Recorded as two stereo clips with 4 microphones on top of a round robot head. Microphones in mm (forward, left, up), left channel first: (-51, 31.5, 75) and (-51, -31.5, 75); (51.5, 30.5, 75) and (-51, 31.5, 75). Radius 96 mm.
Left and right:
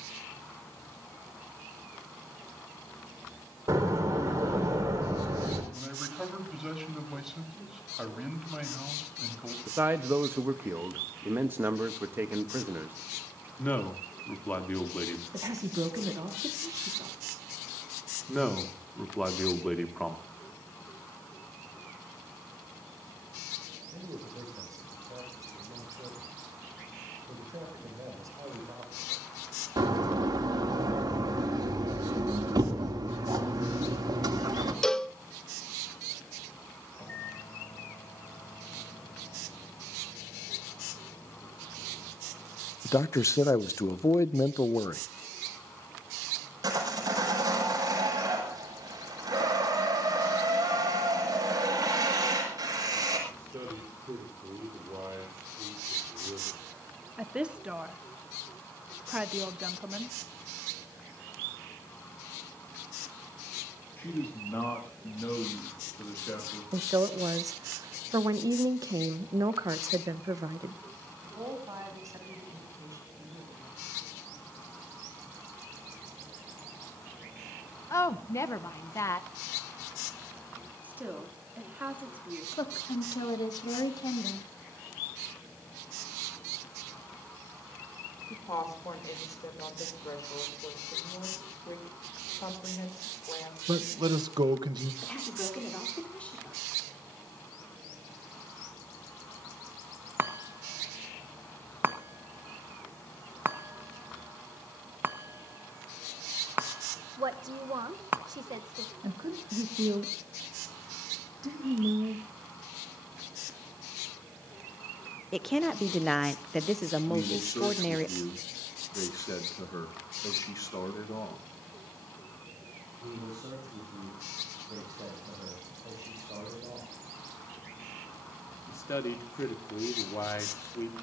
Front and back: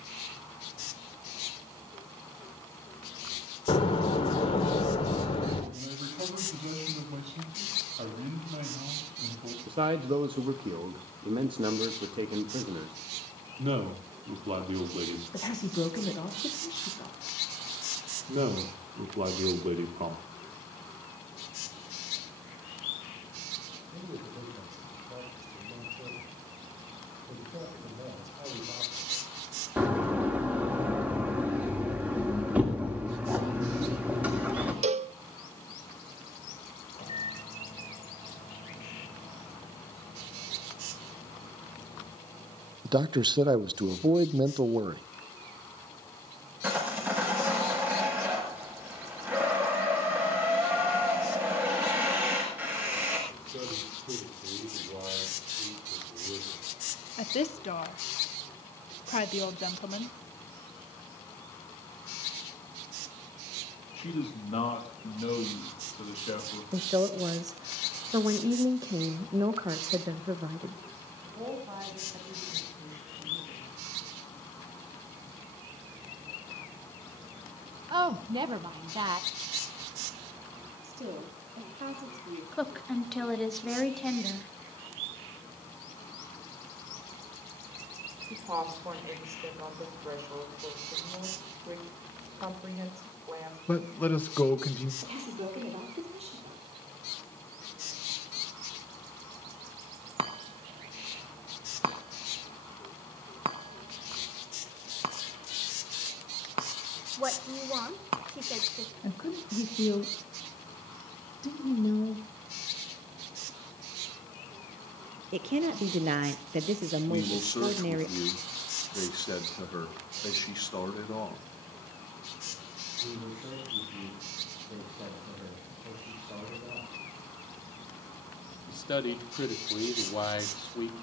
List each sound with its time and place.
3.7 s a door slam: 40° right, 4.5 m
5.7 s a man speaking: 170° right, 4.5 m
9.7 s a man speaking: 145° right, 1.0 m
13.6 s a man speaking: 150° left, 2.5 m
15.3 s a woman speaking: 55° right, 1.7 m
18.3 s a man speaking: 175° left, 1.9 m
23.9 s a man speaking: 120° right, 5.5 m
29.8 s a door slam: 105° right, 2.5 m
34.8 s a cowbell: 170° left, 0.5 m
36.9 s a microwave: 25° left, 6.5 m
42.9 s a man speaking: 135° left, 0.6 m
46.6 s sawing: 110° right, 6.5 m
53.3 s a man speaking: 135° right, 4 m
57.2 s a woman speaking: 15° right, 0.9 m
64.0 s a man speaking: 25° left, 2.0 m
66.7 s a woman speaking: 120° right, 1.0 m
71.3 s a woman speaking: 120° right, 6 m
77.9 s a woman speaking: 135° left, 0.9 m
80.8 s a woman speaking: 155° right, 2.5 m
82.5 s a woman speaking: 85° left, 1.9 m
88.3 s a woman speaking: 120° left, 3 m
93.7 s a man speaking: 75° right, 1.0 m
95.0 s a woman speaking: 160° left, 3.5 m
100.2 s a chime: 145° right, 1.2 m
107.2 s a woman speaking: 100° right, 0.9 m
109.0 s a woman speaking: 55° right, 1.5 m
115.3 s a woman speaking: 175° left, 0.5 m
117.1 s a man speaking: 50° left, 1.8 m
123.0 s a man speaking: 120° right, 7 m
128.7 s a man speaking: 45° left, 1.6 m